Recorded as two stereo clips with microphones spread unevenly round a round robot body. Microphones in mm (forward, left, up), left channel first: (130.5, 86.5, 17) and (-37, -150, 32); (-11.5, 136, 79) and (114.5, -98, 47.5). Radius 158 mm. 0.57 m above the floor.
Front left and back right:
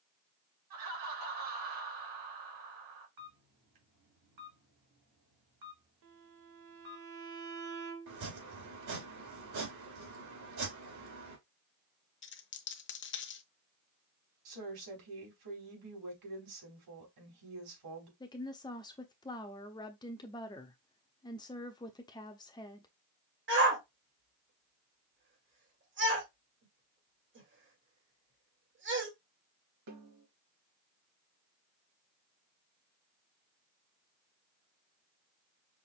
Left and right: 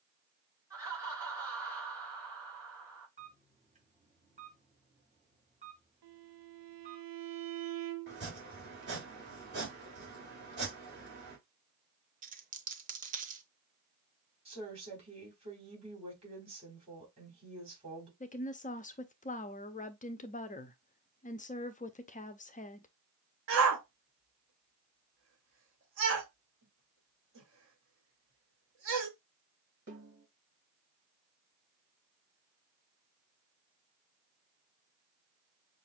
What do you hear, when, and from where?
0.7 s laughter: 140° right, 2.5 m
3.2 s a camera shutter: 130° right, 2 m
6.0 s a violin: 80° right, 0.8 m
8.1 s chopping: 105° right, 2.5 m
12.2 s a dropped coin: straight ahead, 0.8 m
14.4 s a woman speaking: 130° right, 3.5 m
18.2 s a woman speaking: 90° left, 0.6 m
23.5 s a shout: 80° right, 2 m
29.9 s a snare drum: 125° right, 3 m